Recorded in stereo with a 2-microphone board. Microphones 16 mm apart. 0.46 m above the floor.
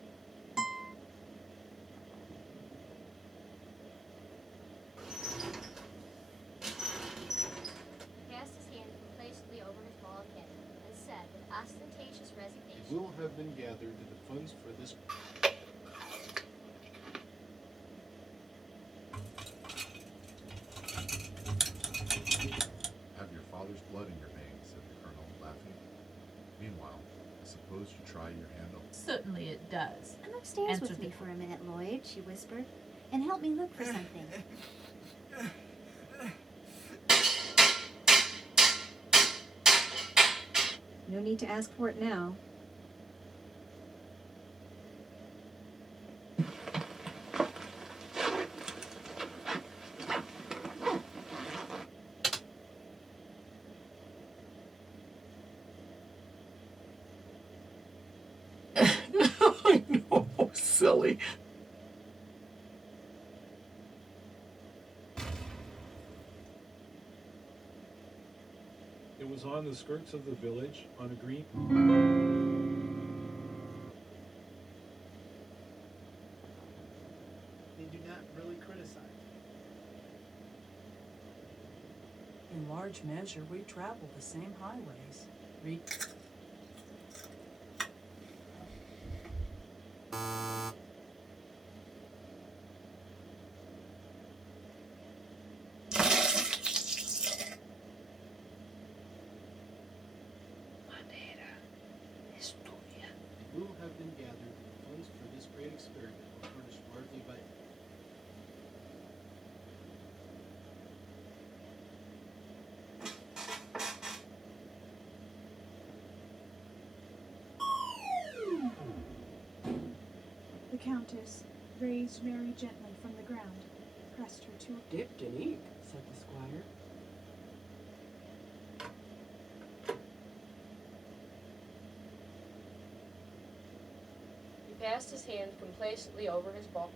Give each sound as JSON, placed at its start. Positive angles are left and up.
{"t": 0.6, "sound": "a guitar", "side_deg": -40, "distance_m": 1.3}
{"t": 5.0, "sound": "dishes clattering", "side_deg": -30, "distance_m": 1.1}
{"t": 8.2, "sound": "a woman speaking", "side_deg": 0, "distance_m": 2.0}
{"t": 12.8, "sound": "a man speaking", "side_deg": -10, "distance_m": 1.9}
{"t": 15.1, "sound": "chewing", "side_deg": -35, "distance_m": 0.7}
{"t": 19.1, "sound": "a rattle", "side_deg": -10, "distance_m": 1.7}
{"t": 21.6, "sound": "ticking", "side_deg": -25, "distance_m": 0.6}
{"t": 23.1, "sound": "a man speaking", "side_deg": 30, "distance_m": 0.9}
{"t": 28.9, "sound": "a woman speaking", "side_deg": 0, "distance_m": 1.0}
{"t": 30.2, "sound": "a woman speaking", "side_deg": -20, "distance_m": 0.7}
{"t": 33.8, "sound": "crying", "side_deg": -10, "distance_m": 0.8}
{"t": 37.1, "sound": "hammering", "side_deg": -45, "distance_m": 1.3}
{"t": 41.1, "sound": "a woman speaking", "side_deg": 15, "distance_m": 1.1}
{"t": 46.4, "sound": "a zipper", "side_deg": -35, "distance_m": 0.6}
{"t": 52.2, "sound": "typing on a keyboard", "side_deg": 5, "distance_m": 1.6}
{"t": 58.8, "sound": "a giggle", "side_deg": -55, "distance_m": 1.1}
{"t": 65.2, "sound": "an explosion", "side_deg": 55, "distance_m": 1.0}
{"t": 69.2, "sound": "a man speaking", "side_deg": -15, "distance_m": 1.3}
{"t": 71.5, "sound": "a piano", "side_deg": 80, "distance_m": 0.9}
{"t": 77.8, "sound": "a man speaking", "side_deg": -35, "distance_m": 1.8}
{"t": 82.5, "sound": "a woman speaking", "side_deg": 20, "distance_m": 1.5}
{"t": 85.9, "sound": "chewing", "side_deg": 0, "distance_m": 1.0}
{"t": 90.1, "sound": "a buzzer", "side_deg": -20, "distance_m": 0.8}
{"t": 95.9, "sound": "a crack", "side_deg": -55, "distance_m": 0.8}
{"t": 100.9, "sound": "whispering", "side_deg": 5, "distance_m": 1.2}
{"t": 103.4, "sound": "a man speaking", "side_deg": -10, "distance_m": 1.3}
{"t": 106.4, "sound": "a snare drum", "side_deg": 30, "distance_m": 1.5}
{"t": 113.0, "sound": "a squeak", "side_deg": -35, "distance_m": 1.3}
{"t": 117.6, "sound": "crushing", "side_deg": 25, "distance_m": 0.8}
{"t": 120.7, "sound": "a woman speaking", "side_deg": 40, "distance_m": 1.0}
{"t": 124.9, "sound": "a woman speaking", "side_deg": 15, "distance_m": 1.2}
{"t": 128.8, "sound": "a microwave", "side_deg": -50, "distance_m": 1.3}
{"t": 134.7, "sound": "a woman speaking", "side_deg": 0, "distance_m": 1.8}